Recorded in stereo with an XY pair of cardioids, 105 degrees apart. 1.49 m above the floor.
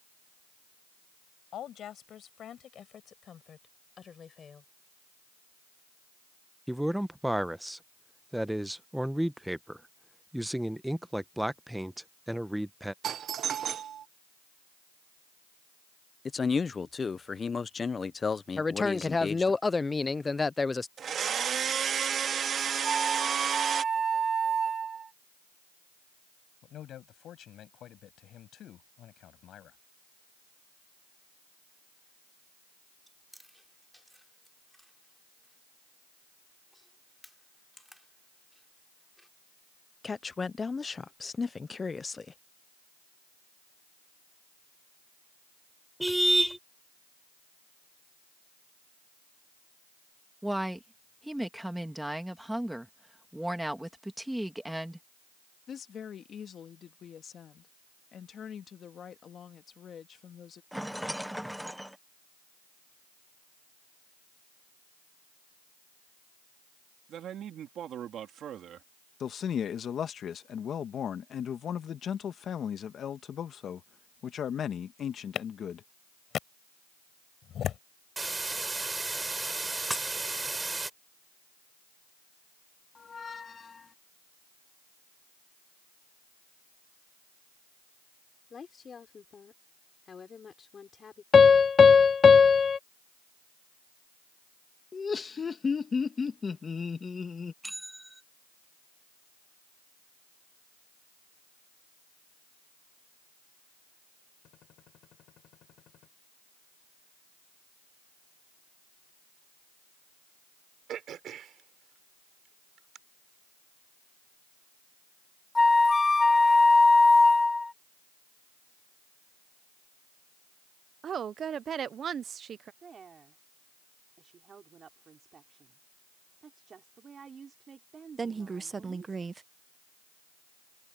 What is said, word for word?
All Jasper's frantic efforts at comfort utterly failed. He wrote on papyrus, that is, on reed paper, using an ink like black paint and a reed pen. It's unusual, too, for he most generally tells me... A return could have no other meaning than that there was a... No doubt the fortune meant quite a bit to him, too, on account of Myra. Ketch went down the shop, sniffing curiously. Why, he may come in dying of hunger, worn out with fatigue, and... This very easily did we ascend, and turning to the right along its ridge from those... That I needn't bother about further. Dulcinea is illustrious and well-born, and of one of the gentle families of El Toboso, which are many, ancient and good. Life, she often thought, however much one tabby... Oh, go to bed at once, she cried. There. As she held one up for inspection. That's just the way I used to make Ben's. Then he grew suddenly grave.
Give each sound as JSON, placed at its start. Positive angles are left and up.
{"t": 1.5, "sound": "a woman speaking", "azimuth_deg": 65}
{"t": 6.7, "sound": "a man speaking", "azimuth_deg": -5}
{"t": 13.0, "sound": "a doorbell", "azimuth_deg": -60}
{"t": 16.2, "sound": "a man speaking", "azimuth_deg": 30}
{"t": 18.6, "sound": "a man speaking", "azimuth_deg": 20}
{"t": 21.0, "sound": "a blender", "azimuth_deg": -50}
{"t": 22.8, "sound": "a flute", "azimuth_deg": -35}
{"t": 26.6, "sound": "a man speaking", "azimuth_deg": 65}
{"t": 33.1, "sound": "chewing", "azimuth_deg": 0}
{"t": 40.0, "sound": "a woman speaking", "azimuth_deg": 30}
{"t": 46.0, "sound": "a car horn", "azimuth_deg": -5}
{"t": 50.4, "sound": "a woman speaking", "azimuth_deg": -5}
{"t": 55.7, "sound": "a woman speaking", "azimuth_deg": 50}
{"t": 60.7, "sound": "a rattle", "azimuth_deg": -5}
{"t": 67.1, "sound": "a man speaking", "azimuth_deg": -65}
{"t": 69.2, "sound": "a man speaking", "azimuth_deg": 55}
{"t": 75.3, "sound": "a clap", "azimuth_deg": 60}
{"t": 78.2, "sound": "a hiss", "azimuth_deg": -20}
{"t": 79.9, "sound": "breaking glass", "azimuth_deg": -5}
{"t": 83.0, "sound": "a squeak", "azimuth_deg": 35}
{"t": 88.5, "sound": "a woman speaking", "azimuth_deg": 40}
{"t": 91.3, "sound": "a piano", "azimuth_deg": 35}
{"t": 94.9, "sound": "laughter", "azimuth_deg": 30}
{"t": 97.6, "sound": "a bell", "azimuth_deg": -10}
{"t": 104.5, "sound": "a gunshot", "azimuth_deg": 70}
{"t": 110.9, "sound": "throat clearing", "azimuth_deg": -65}
{"t": 115.5, "sound": "a flute", "azimuth_deg": 20}
{"t": 121.0, "sound": "a woman speaking", "azimuth_deg": -50}
{"t": 122.8, "sound": "a woman speaking", "azimuth_deg": -40}
{"t": 128.2, "sound": "a woman speaking", "azimuth_deg": -30}